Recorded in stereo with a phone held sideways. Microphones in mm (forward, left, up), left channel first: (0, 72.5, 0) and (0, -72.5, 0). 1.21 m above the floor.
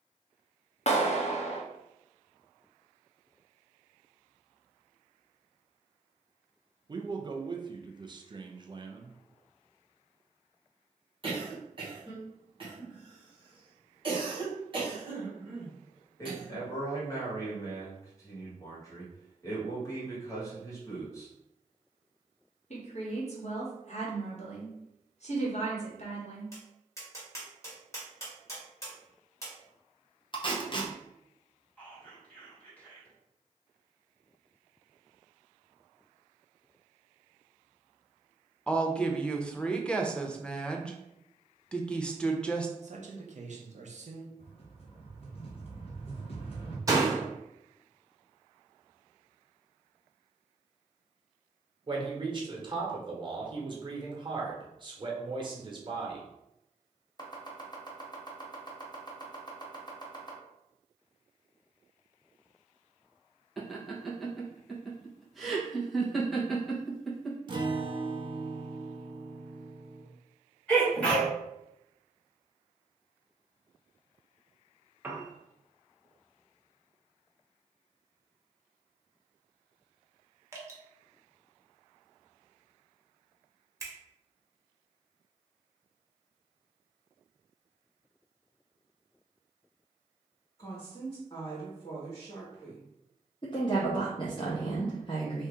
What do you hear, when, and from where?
0.9 s a clap: 50° left (ahead or behind), 0.7 m
6.9 s a man speaking: 30° right (ahead or behind), 0.5 m
11.2 s a cough: 40° right (ahead or behind), 1.7 m
16.2 s a man speaking: 20° left (ahead or behind), 1.5 m
22.7 s a woman speaking: 50° left (ahead or behind), 1.2 m
26.5 s tapping: 20° left (ahead or behind), 1.2 m
30.3 s tape being pulled: 35° left (ahead or behind), 0.6 m
31.8 s whispering: 10° left (ahead or behind), 1.6 m
38.7 s a woman speaking: 5° left (ahead or behind), 0.5 m
42.8 s a man speaking: 55° right (ahead or behind), 0.8 m
44.4 s a rattle: 45° left (ahead or behind), 1.0 m
46.9 s a door slam: 25° right (ahead or behind), 0.8 m
51.9 s a man speaking: 35° right (ahead or behind), 1.0 m
57.2 s chopping: 30° left (ahead or behind), 0.9 m
63.6 s laughter: centre (ahead or behind), 1.0 m
67.5 s a guitar: 35° right (ahead or behind), 0.6 m
70.7 s a sneeze: 10° left (ahead or behind), 1.8 m
75.0 s a piano: 15° right (ahead or behind), 0.7 m
80.5 s dripping: 20° right (ahead or behind), 0.9 m
83.8 s a finger snap: 20° right (ahead or behind), 0.9 m
90.6 s a woman speaking: 25° left (ahead or behind), 1.4 m
93.4 s a woman speaking: 35° left (ahead or behind), 0.6 m